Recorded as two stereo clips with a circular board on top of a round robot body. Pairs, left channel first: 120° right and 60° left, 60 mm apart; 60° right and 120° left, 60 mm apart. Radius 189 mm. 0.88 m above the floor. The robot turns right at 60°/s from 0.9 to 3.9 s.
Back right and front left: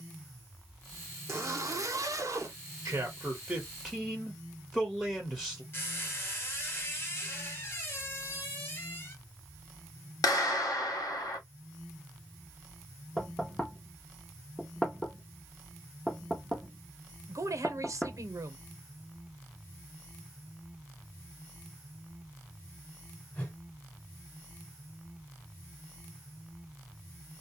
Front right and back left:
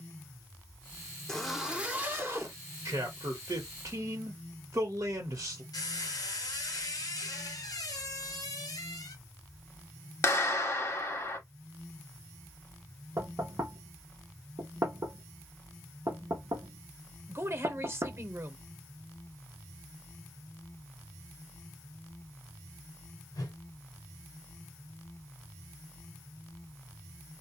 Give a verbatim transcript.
Chapter fifteen, The Land Slave. Go to Henry's sleeping room.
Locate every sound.
1.3 s a zipper: 20° left, 1.2 m; by 2.5 s 95° left, 1.2 m
2.9 s a man speaking: 95° left, 1.1 m; by 5.6 s 160° left, 1.1 m
5.7 s a squeak: 65° right, 1.3 m
10.2 s a clap: 105° right, 1.4 m
13.2 s knocking: 160° left, 0.7 m
17.3 s a woman speaking: 80° left, 0.9 m
23.3 s a whoosh: 60° right, 1.6 m